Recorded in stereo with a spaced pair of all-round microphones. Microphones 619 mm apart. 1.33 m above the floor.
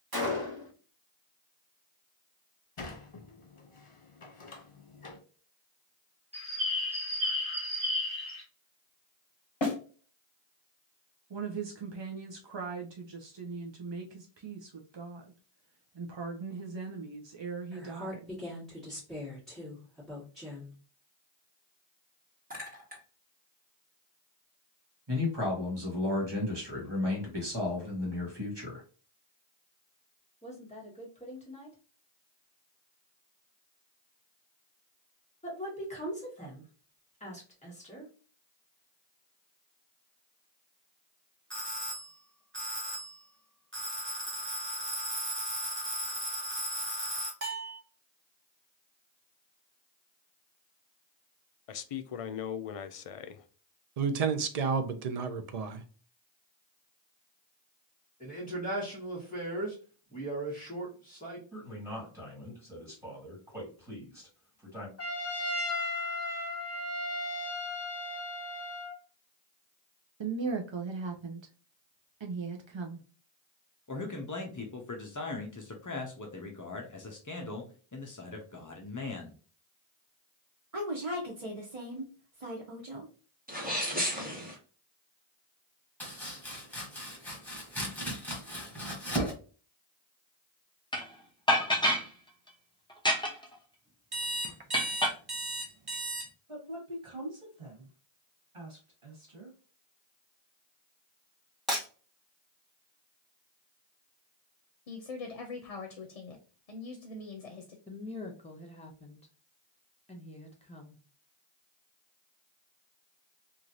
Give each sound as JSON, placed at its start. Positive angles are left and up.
{"t": 0.1, "sound": "a gunshot", "side_deg": -35, "distance_m": 1.0}
{"t": 2.8, "sound": "a sliding door", "side_deg": 55, "distance_m": 0.8}
{"t": 6.3, "sound": "a bird", "side_deg": -10, "distance_m": 1.0}
{"t": 9.6, "sound": "a snare drum", "side_deg": 45, "distance_m": 1.2}
{"t": 11.3, "sound": "a woman speaking", "side_deg": -50, "distance_m": 0.5}
{"t": 17.7, "sound": "a woman speaking", "side_deg": 0, "distance_m": 1.5}
{"t": 22.5, "sound": "a clink", "side_deg": -15, "distance_m": 1.5}
{"t": 25.1, "sound": "a man speaking", "side_deg": -40, "distance_m": 1.4}
{"t": 30.4, "sound": "a woman speaking", "side_deg": 10, "distance_m": 1.5}
{"t": 35.4, "sound": "a woman speaking", "side_deg": 10, "distance_m": 1.5}
{"t": 41.5, "sound": "a doorbell", "side_deg": -20, "distance_m": 0.9}
{"t": 47.4, "sound": "a bell", "side_deg": -75, "distance_m": 1.3}
{"t": 51.7, "sound": "a man speaking", "side_deg": 65, "distance_m": 0.5}
{"t": 54.0, "sound": "a man speaking", "side_deg": -75, "distance_m": 0.6}
{"t": 58.2, "sound": "a man speaking", "side_deg": 15, "distance_m": 1.3}
{"t": 61.5, "sound": "a man speaking", "side_deg": -5, "distance_m": 2.0}
{"t": 65.0, "sound": "a trumpet", "side_deg": 25, "distance_m": 1.1}
{"t": 70.2, "sound": "a woman speaking", "side_deg": -50, "distance_m": 0.5}
{"t": 73.9, "sound": "a man speaking", "side_deg": 30, "distance_m": 0.6}
{"t": 80.7, "sound": "a woman speaking", "side_deg": -60, "distance_m": 0.8}
{"t": 83.5, "sound": "a sneeze", "side_deg": -15, "distance_m": 1.4}
{"t": 86.0, "sound": "chopping", "side_deg": 5, "distance_m": 1.3}
{"t": 90.9, "sound": "dishes clattering", "side_deg": 10, "distance_m": 0.6}
{"t": 94.1, "sound": "an alarm clock", "side_deg": -40, "distance_m": 0.6}
{"t": 96.5, "sound": "a woman speaking", "side_deg": -55, "distance_m": 1.1}
{"t": 101.7, "sound": "breaking glass", "side_deg": 0, "distance_m": 1.7}
{"t": 104.9, "sound": "a woman speaking", "side_deg": 70, "distance_m": 0.7}
{"t": 107.9, "sound": "a woman speaking", "side_deg": 10, "distance_m": 0.6}